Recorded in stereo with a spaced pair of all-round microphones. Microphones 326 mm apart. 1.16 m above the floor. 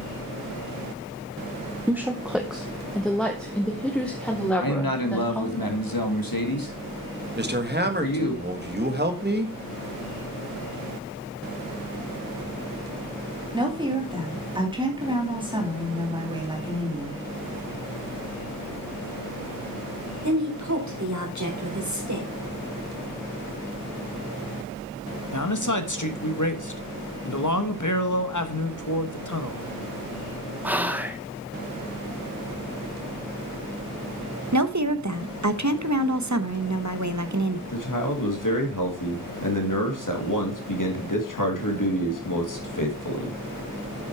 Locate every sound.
1.9 s a woman speaking: 5° right (ahead or behind), 0.6 m; by 5.6 s 5° left (ahead or behind), 2.5 m
4.6 s a man speaking: 75° left (ahead or behind), 2 m
7.4 s a man speaking: 30° right (ahead or behind), 1.5 m
13.5 s a woman speaking: 15° right (ahead or behind), 3 m
20.2 s a woman speaking: 55° right (ahead or behind), 3.5 m
25.3 s a man speaking: 55° left (ahead or behind), 1.2 m
30.6 s whispering: 5° right (ahead or behind), 1.1 m
34.5 s a woman speaking: 55° right (ahead or behind), 0.9 m
37.7 s a man speaking: 60° left (ahead or behind), 2 m